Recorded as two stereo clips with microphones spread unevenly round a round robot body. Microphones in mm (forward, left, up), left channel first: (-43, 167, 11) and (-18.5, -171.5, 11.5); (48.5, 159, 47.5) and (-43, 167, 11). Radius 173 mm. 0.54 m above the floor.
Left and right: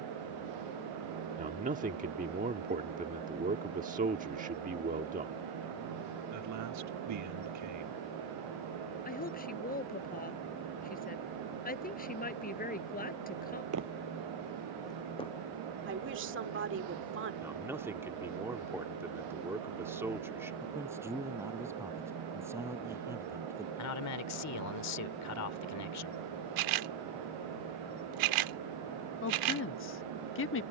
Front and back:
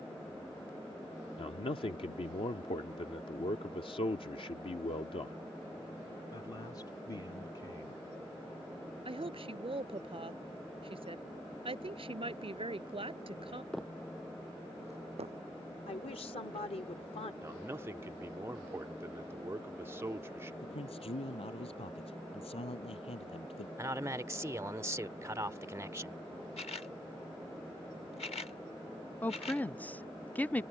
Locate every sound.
1.4 s a man speaking: 30° right
6.3 s a man speaking: 75° right
9.1 s a woman speaking: 160° left
13.7 s footsteps: 60° right; by 16.7 s 160° left
15.9 s a woman speaking: 40° right
17.4 s a man speaking: 165° right
20.6 s a man speaking: 5° right
23.8 s a man speaking: 130° left
26.6 s a camera shutter: 55° right
29.2 s a woman speaking: 90° left